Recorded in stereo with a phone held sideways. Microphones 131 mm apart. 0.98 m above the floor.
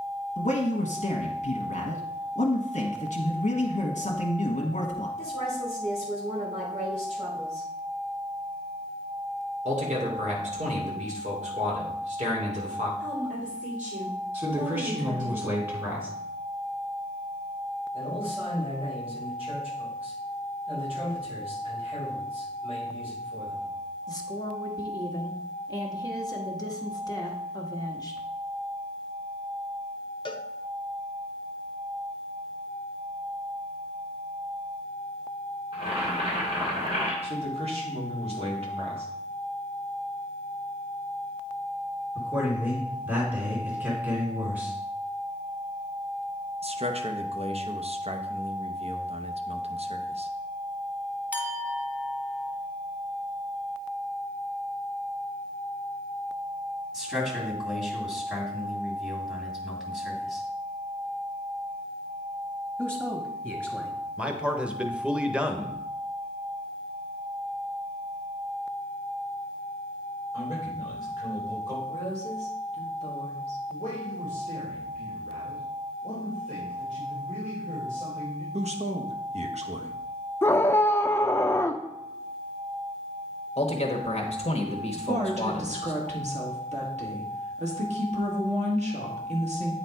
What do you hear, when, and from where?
0.4 s a man speaking: 70° left (ahead or behind), 1.1 m
5.2 s a woman speaking: 55° right (ahead or behind), 3.5 m
9.7 s a man speaking: 65° right (ahead or behind), 2.5 m
13.0 s a woman speaking: 80° right, 3.5 m
14.3 s a man speaking: 20° right (ahead or behind), 3 m
17.9 s a man speaking: 45° right (ahead or behind), 4.5 m
24.1 s a woman speaking: 30° left (ahead or behind), 1.3 m
30.2 s a cowbell: 40° left (ahead or behind), 0.6 m
35.7 s boiling: 45° right (ahead or behind), 3 m
37.2 s a man speaking: 50° right (ahead or behind), 2.5 m
42.1 s a man speaking: 15° right (ahead or behind), 3 m
46.6 s a man speaking: 50° right (ahead or behind), 0.7 m
51.3 s a clink: 10° right (ahead or behind), 1.1 m
56.9 s a man speaking: 5° right (ahead or behind), 2.5 m
62.8 s a man speaking: 20° right (ahead or behind), 1.3 m
64.2 s a man speaking: 10° right (ahead or behind), 0.9 m
70.3 s a man speaking: 30° right (ahead or behind), 3.5 m
71.9 s a woman speaking: 55° right (ahead or behind), 2.5 m
73.7 s a man speaking: 75° right (ahead or behind), 3 m
78.5 s a man speaking: 55° right (ahead or behind), 1.0 m
80.4 s a scream: 20° left (ahead or behind), 0.5 m
83.6 s a man speaking: 55° left (ahead or behind), 1.0 m
84.9 s a woman speaking: 60° right (ahead or behind), 1.9 m